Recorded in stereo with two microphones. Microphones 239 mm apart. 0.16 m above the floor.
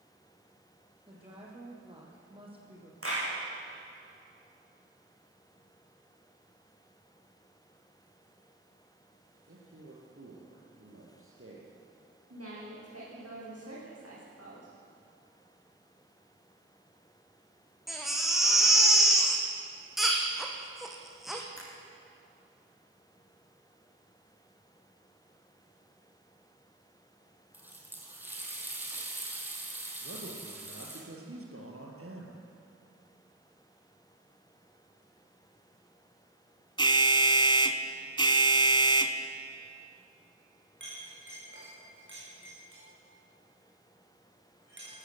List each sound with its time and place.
1.1 s a woman speaking: 25° right (ahead or behind), 6.5 m
3.0 s a clap: 70° right (ahead or behind), 9 m
9.5 s a man speaking: 60° right (ahead or behind), 4.5 m
12.3 s a woman speaking: 85° right, 10 m
17.9 s a baby crying: centre (ahead or behind), 3.5 m
21.6 s a finger snap: 60° left (ahead or behind), 5 m
27.5 s a running tap: 10° right (ahead or behind), 4 m
30.0 s a man speaking: 70° right (ahead or behind), 4.5 m
36.8 s an alarm: 20° left (ahead or behind), 1.3 m
40.8 s a clink: 55° right (ahead or behind), 8.5 m